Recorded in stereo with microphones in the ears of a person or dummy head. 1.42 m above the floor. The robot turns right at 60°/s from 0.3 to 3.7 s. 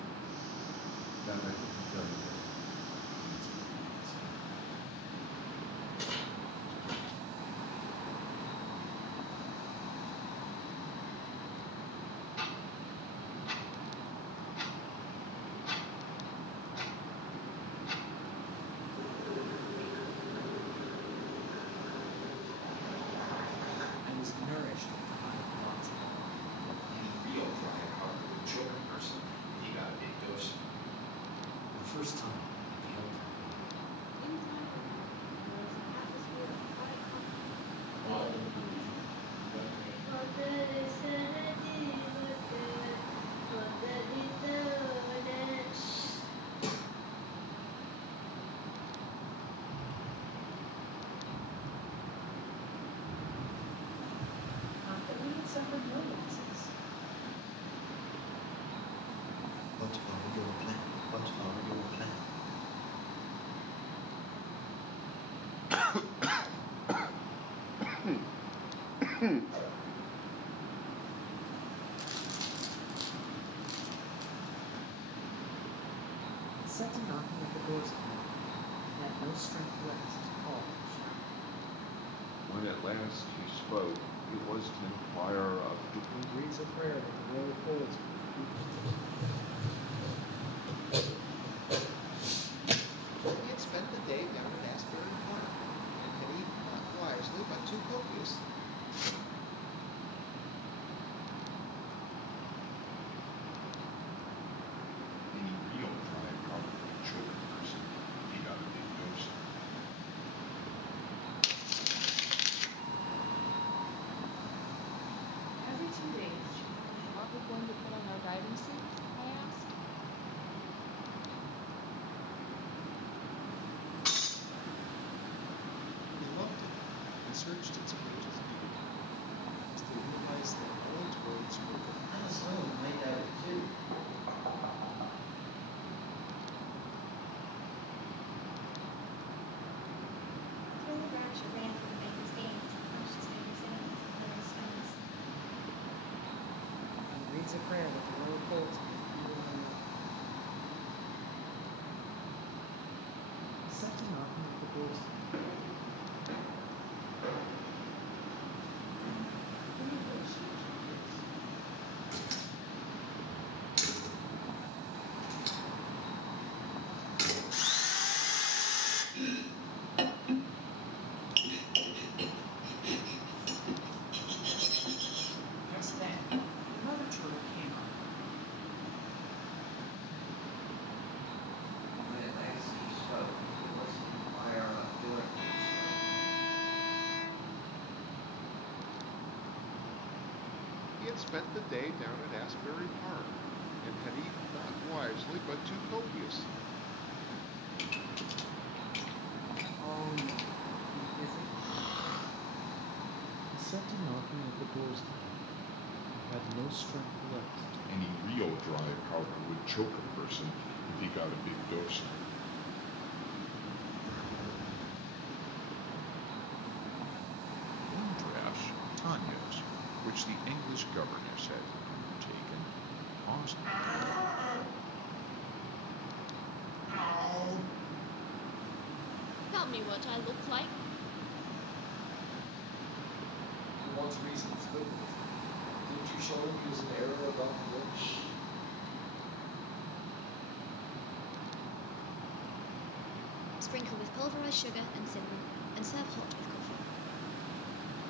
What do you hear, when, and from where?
1.2 s a man speaking: 35° left (ahead or behind), 3 m; by 4.4 s 65° right (ahead or behind), 3 m
5.9 s a rattle: 15° right (ahead or behind), 2.5 m
12.4 s ticking: 5° left (ahead or behind), 3.5 m
18.9 s boiling: 60° right (ahead or behind), 4.5 m
24.0 s a man speaking: 75° right (ahead or behind), 2.5 m
26.9 s a man speaking: 80° right, 5 m
31.7 s a man speaking: 60° right (ahead or behind), 4 m
34.2 s a woman speaking: 60° left (ahead or behind), 1.0 m
38.0 s a man speaking: 40° right (ahead or behind), 5.5 m
40.1 s singing: 55° right (ahead or behind), 2.5 m
45.7 s breathing: 30° left (ahead or behind), 1.2 m
49.7 s an explosion: 60° right (ahead or behind), 0.7 m
54.8 s a woman speaking: 45° right (ahead or behind), 6.5 m
59.8 s a man speaking: 55° left (ahead or behind), 2 m
61.1 s a man speaking: 10° right (ahead or behind), 3.5 m
65.7 s a cough: 5° right (ahead or behind), 0.6 m
69.5 s a whoosh: 70° right (ahead or behind), 3 m
72.0 s a crack: 15° right (ahead or behind), 0.7 m
76.6 s a man speaking: 30° right (ahead or behind), 1.4 m
82.5 s a man speaking: 20° left (ahead or behind), 1.0 m
86.1 s a man speaking: 45° left (ahead or behind), 2 m
88.6 s writing: 30° right (ahead or behind), 1.2 m
93.4 s a man speaking: 35° left (ahead or behind), 1.4 m
98.9 s a whoosh: 50° left (ahead or behind), 1.3 m
105.3 s a man speaking: 5° left (ahead or behind), 2 m
111.4 s crumpling: 45° left (ahead or behind), 0.8 m
112.8 s a flute: 55° right (ahead or behind), 1.7 m
115.6 s a woman speaking: 50° right (ahead or behind), 4 m
117.2 s a woman speaking: 25° left (ahead or behind), 0.7 m
124.0 s breaking glass: 5° left (ahead or behind), 4 m
126.2 s a man speaking: 85° left, 1.4 m
132.1 s a man speaking: 65° right (ahead or behind), 5 m
133.9 s knocking: 60° right (ahead or behind), 2 m
140.7 s a woman speaking: 50° right (ahead or behind), 3 m
147.1 s a man speaking: 60° right (ahead or behind), 0.8 m
153.6 s a man speaking: 65° right (ahead or behind), 1.2 m
155.3 s footsteps: 30° right (ahead or behind), 3 m; by 159.7 s 55° right (ahead or behind), 6 m
159.8 s a woman speaking: 60° right (ahead or behind), 6.5 m
162.1 s a door slam: 50° right (ahead or behind), 3 m
167.5 s a drill: 85° left, 1.7 m
169.1 s chopping: 45° right (ahead or behind), 1.5 m
175.7 s a woman speaking: 65° right (ahead or behind), 3 m
182.0 s a man speaking: 80° right, 5 m
185.4 s a violin: 70° left (ahead or behind), 3 m
191.0 s a man speaking: centre (ahead or behind), 0.6 m
197.8 s a pop: 40° left (ahead or behind), 1.2 m
199.8 s a woman speaking: 10° right (ahead or behind), 0.9 m
201.6 s snoring: 30° left (ahead or behind), 1.4 m
203.5 s a man speaking: 40° right (ahead or behind), 0.5 m
207.9 s a man speaking: 30° left (ahead or behind), 0.8 m
214.1 s an explosion: 65° right (ahead or behind), 2 m
217.9 s a man speaking: 75° right (ahead or behind), 0.6 m
223.6 s a shout: 85° right, 4 m
229.5 s a woman speaking: 30° left (ahead or behind), 0.6 m
233.8 s a man speaking: 75° right (ahead or behind), 5.5 m
237.9 s whispering: 60° right (ahead or behind), 6.5 m
243.6 s a woman speaking: 40° left (ahead or behind), 0.8 m